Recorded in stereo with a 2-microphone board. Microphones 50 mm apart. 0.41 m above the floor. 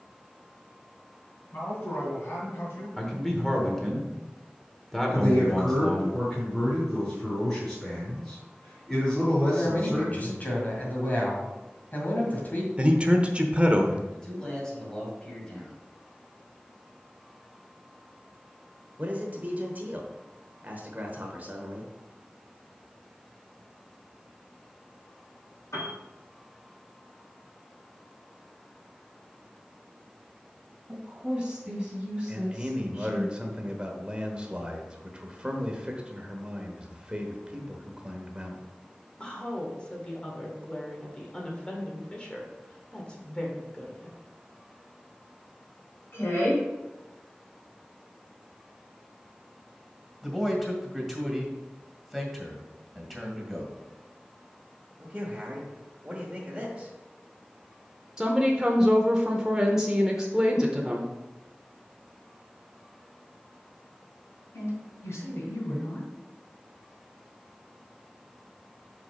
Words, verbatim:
However, I will handcuff you. I can be Harlequin. That When they only have wants curbed love. or converted those ferocious bands, it is little less than certain. Giuseppe and the Whale, and one of the three. And he turned to Geppetto. The two lads below peered down. What is it to be genteel? Asked a grasshopper suddenly. Of course, there's useless. And Amy muttered something about landslides, which were firmly fixed in her mind as the fate of people who climbed the mountain. Oh, said the other, glaring at the unoffending Fisher. That's very good. Okay. The boy took the gratuity, thanked her, and turned to go. Well, here, Harry, what do you think of this? Somebody comes over from Forense and explains it to them. And you said that you were not?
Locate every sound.
1.5 s a woman speaking: 50° left (ahead or behind), 2.5 m
3.0 s a man speaking: 10° left (ahead or behind), 1.4 m
5.1 s a man speaking: 5° left (ahead or behind), 3.5 m
9.5 s a man speaking: 35° left (ahead or behind), 2 m
12.8 s a man speaking: 25° right (ahead or behind), 0.8 m
14.1 s a man speaking: 15° left (ahead or behind), 3 m
19.0 s a man speaking: 35° right (ahead or behind), 1.0 m
25.7 s a piano: 65° left (ahead or behind), 3.5 m
30.9 s a woman speaking: 20° right (ahead or behind), 3 m
32.3 s a man speaking: 20° right (ahead or behind), 1.1 m
39.2 s a woman speaking: 20° left (ahead or behind), 1.5 m
46.1 s a woman speaking: 55° left (ahead or behind), 2 m
50.2 s a man speaking: centre (ahead or behind), 1.9 m
55.0 s a man speaking: 20° right (ahead or behind), 1.3 m
58.2 s a woman speaking: 10° right (ahead or behind), 0.8 m
64.5 s a woman speaking: 70° left (ahead or behind), 3.5 m